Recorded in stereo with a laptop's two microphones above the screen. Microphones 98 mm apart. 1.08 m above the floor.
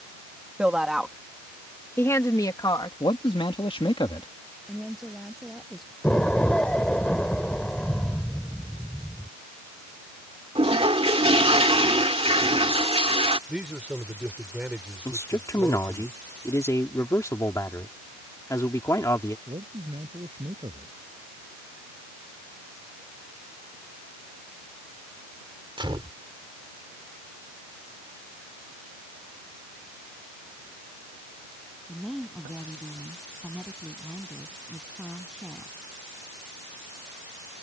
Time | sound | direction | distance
0.6 | a woman speaking | 15° right (ahead or behind) | ?
3.0 | a man speaking | 60° left (ahead or behind) | ?
4.7 | a woman speaking | centre (ahead or behind) | ?
6.0 | an explosion | 10° left (ahead or behind) | ?
10.6 | a toilet flushing | 90° right | ?
13.5 | a man speaking | 15° right (ahead or behind) | ?
15.1 | a man speaking | 30° left (ahead or behind) | ?
19.5 | a man speaking | 80° right | ?
25.8 | a gunshot | 55° right (ahead or behind) | ?
31.9 | a woman speaking | 5° left (ahead or behind) | ?